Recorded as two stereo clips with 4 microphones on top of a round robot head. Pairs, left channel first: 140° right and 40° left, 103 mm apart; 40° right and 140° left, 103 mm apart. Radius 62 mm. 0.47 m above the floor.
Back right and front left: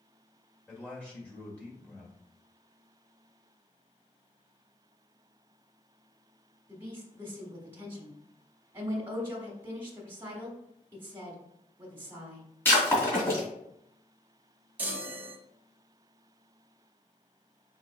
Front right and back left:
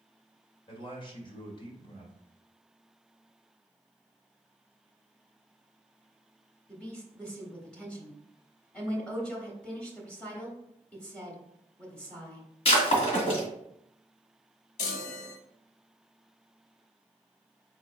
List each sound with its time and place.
0.7 s a man speaking: 65° right, 1.9 m
6.7 s a woman speaking: 30° left, 1.0 m
12.7 s breaking glass: 70° right, 2 m
14.8 s a chime: 35° right, 0.5 m